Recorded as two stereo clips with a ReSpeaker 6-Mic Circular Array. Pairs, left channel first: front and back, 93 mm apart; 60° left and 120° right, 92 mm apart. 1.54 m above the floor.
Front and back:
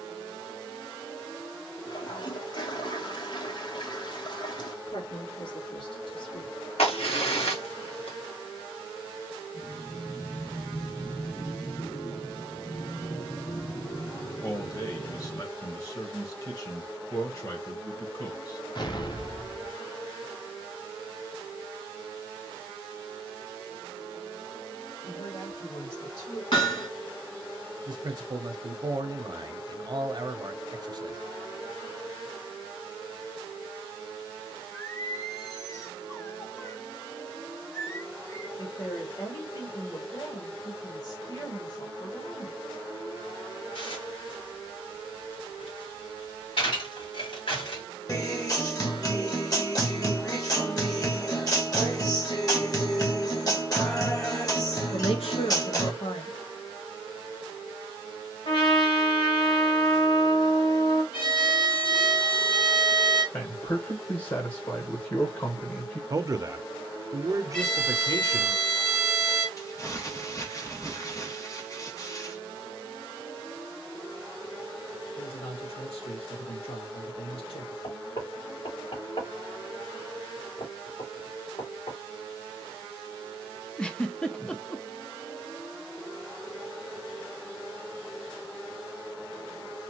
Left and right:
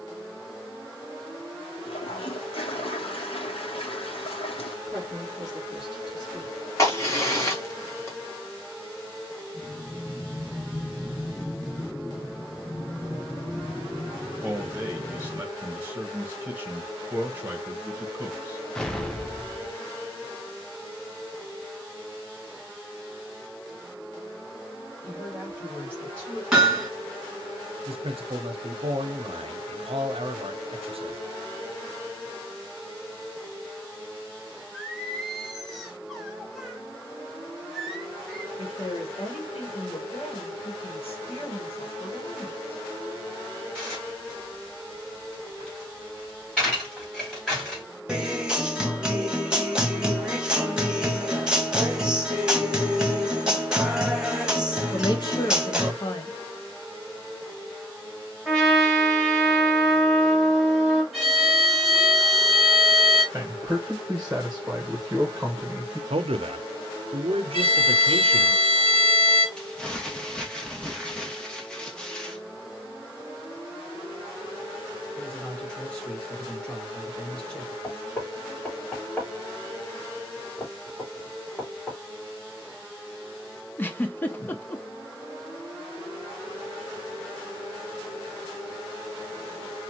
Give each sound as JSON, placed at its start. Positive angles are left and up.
{"t": 1.9, "sound": "a toilet flushing", "azimuth_deg": 40, "distance_m": 0.9}
{"t": 4.9, "sound": "a woman speaking", "azimuth_deg": -30, "distance_m": 3.5}
{"t": 6.8, "sound": "a crack", "azimuth_deg": 0, "distance_m": 1.7}
{"t": 9.5, "sound": "breathing", "azimuth_deg": -10, "distance_m": 1.5}
{"t": 14.4, "sound": "a man speaking", "azimuth_deg": -50, "distance_m": 1.2}
{"t": 18.8, "sound": "an explosion", "azimuth_deg": -20, "distance_m": 0.7}
{"t": 25.0, "sound": "a woman speaking", "azimuth_deg": -15, "distance_m": 3.5}
{"t": 26.5, "sound": "hammering", "azimuth_deg": -30, "distance_m": 2.5}
{"t": 27.9, "sound": "a man speaking", "azimuth_deg": -135, "distance_m": 0.7}
{"t": 34.7, "sound": "singing", "azimuth_deg": -30, "distance_m": 1.4}
{"t": 38.6, "sound": "a woman speaking", "azimuth_deg": 40, "distance_m": 1.1}
{"t": 43.8, "sound": "dishes clattering", "azimuth_deg": -20, "distance_m": 3.5}
{"t": 48.1, "sound": "a guitar", "azimuth_deg": -40, "distance_m": 1.3}
{"t": 54.9, "sound": "a woman speaking", "azimuth_deg": 15, "distance_m": 0.9}
{"t": 58.5, "sound": "a trumpet", "azimuth_deg": -25, "distance_m": 2.5}
{"t": 61.1, "sound": "a violin", "azimuth_deg": -30, "distance_m": 4.0}
{"t": 63.3, "sound": "a man speaking", "azimuth_deg": -45, "distance_m": 1.1}
{"t": 66.1, "sound": "a man speaking", "azimuth_deg": -130, "distance_m": 0.6}
{"t": 67.5, "sound": "a violin", "azimuth_deg": 85, "distance_m": 1.1}
{"t": 69.6, "sound": "crumpling", "azimuth_deg": -15, "distance_m": 0.9}
{"t": 75.2, "sound": "a man speaking", "azimuth_deg": -20, "distance_m": 2.0}
{"t": 77.8, "sound": "knocking", "azimuth_deg": -15, "distance_m": 3.5}
{"t": 83.8, "sound": "a giggle", "azimuth_deg": 60, "distance_m": 0.5}